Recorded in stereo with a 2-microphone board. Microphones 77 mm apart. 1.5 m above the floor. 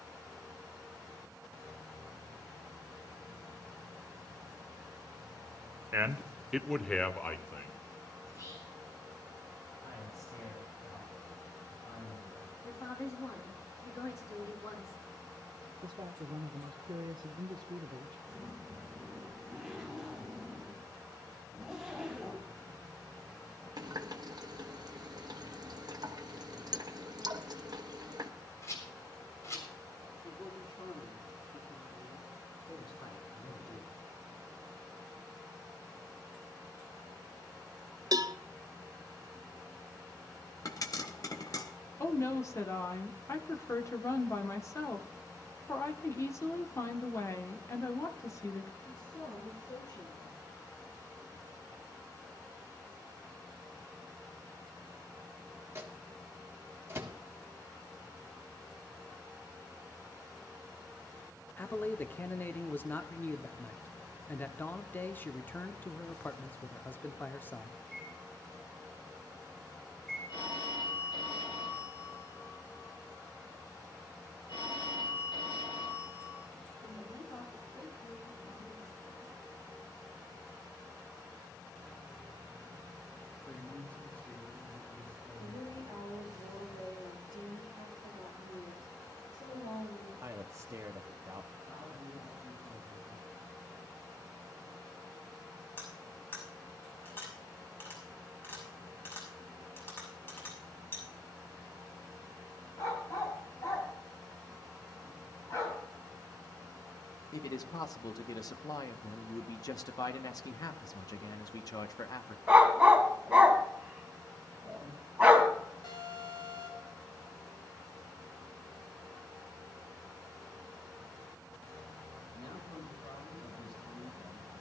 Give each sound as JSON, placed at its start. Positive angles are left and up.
{"t": 5.9, "sound": "a man speaking", "side_deg": -35, "distance_m": 0.8}
{"t": 8.2, "sound": "whispering", "side_deg": 45, "distance_m": 7.5}
{"t": 9.8, "sound": "a man speaking", "side_deg": 50, "distance_m": 8.5}
{"t": 12.6, "sound": "a woman speaking", "side_deg": 45, "distance_m": 3.5}
{"t": 15.8, "sound": "a man speaking", "side_deg": -65, "distance_m": 0.7}
{"t": 18.3, "sound": "a zipper", "side_deg": 0, "distance_m": 5.5}
{"t": 23.8, "sound": "a running tap", "side_deg": -60, "distance_m": 1.0}
{"t": 28.6, "sound": "a rattle", "side_deg": 40, "distance_m": 4.0}
{"t": 30.2, "sound": "a man speaking", "side_deg": 70, "distance_m": 6.5}
{"t": 32.7, "sound": "a man speaking", "side_deg": 65, "distance_m": 5.0}
{"t": 38.1, "sound": "a cowbell", "side_deg": -55, "distance_m": 0.5}
{"t": 40.6, "sound": "a pop", "side_deg": 50, "distance_m": 1.2}
{"t": 42.0, "sound": "a woman speaking", "side_deg": 40, "distance_m": 1.2}
{"t": 48.9, "sound": "a woman speaking", "side_deg": 65, "distance_m": 7.5}
{"t": 55.8, "sound": "a microwave", "side_deg": -35, "distance_m": 1.5}
{"t": 61.6, "sound": "a man speaking", "side_deg": 25, "distance_m": 0.7}
{"t": 67.8, "sound": "a microwave", "side_deg": 10, "distance_m": 8.5}
{"t": 70.3, "sound": "a phone ringing", "side_deg": 75, "distance_m": 4.0}
{"t": 76.8, "sound": "a woman speaking", "side_deg": 50, "distance_m": 5.0}
{"t": 83.4, "sound": "a man speaking", "side_deg": 15, "distance_m": 6.0}
{"t": 85.4, "sound": "a woman speaking", "side_deg": 75, "distance_m": 8.5}
{"t": 90.2, "sound": "a man speaking", "side_deg": -40, "distance_m": 0.7}
{"t": 91.7, "sound": "a man speaking", "side_deg": 25, "distance_m": 7.5}
{"t": 95.8, "sound": "cutlery clinking", "side_deg": 30, "distance_m": 6.0}
{"t": 102.8, "sound": "a dog barking", "side_deg": 40, "distance_m": 4.5}
{"t": 107.3, "sound": "a man speaking", "side_deg": 55, "distance_m": 0.9}
{"t": 112.5, "sound": "a dog barking", "side_deg": -15, "distance_m": 2.5}
{"t": 115.8, "sound": "an alarm", "side_deg": 60, "distance_m": 7.0}
{"t": 122.3, "sound": "a man speaking", "side_deg": 75, "distance_m": 6.0}